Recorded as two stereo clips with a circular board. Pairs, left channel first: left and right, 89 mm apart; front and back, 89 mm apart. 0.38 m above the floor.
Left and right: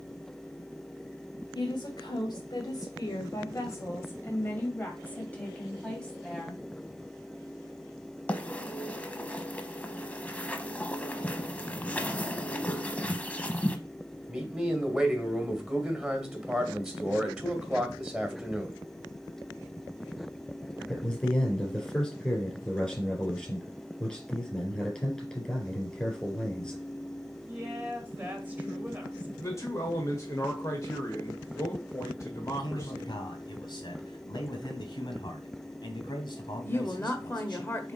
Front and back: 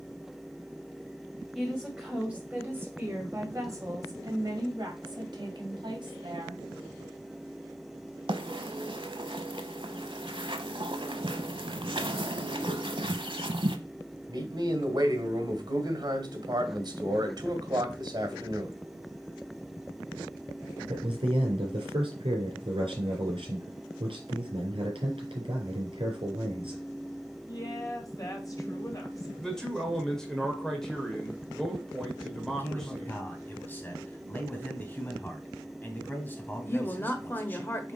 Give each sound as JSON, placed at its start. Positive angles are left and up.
{"t": 1.6, "sound": "a woman speaking", "azimuth_deg": 95, "distance_m": 2.0}
{"t": 8.3, "sound": "a bird", "azimuth_deg": 165, "distance_m": 0.8}
{"t": 14.3, "sound": "a man speaking", "azimuth_deg": -175, "distance_m": 2.0}
{"t": 20.9, "sound": "a man speaking", "azimuth_deg": 170, "distance_m": 4.0}
{"t": 27.5, "sound": "a woman speaking", "azimuth_deg": -25, "distance_m": 2.0}
{"t": 29.4, "sound": "a man speaking", "azimuth_deg": 80, "distance_m": 1.7}
{"t": 32.6, "sound": "a man speaking", "azimuth_deg": 70, "distance_m": 2.0}
{"t": 36.6, "sound": "a woman speaking", "azimuth_deg": 45, "distance_m": 1.2}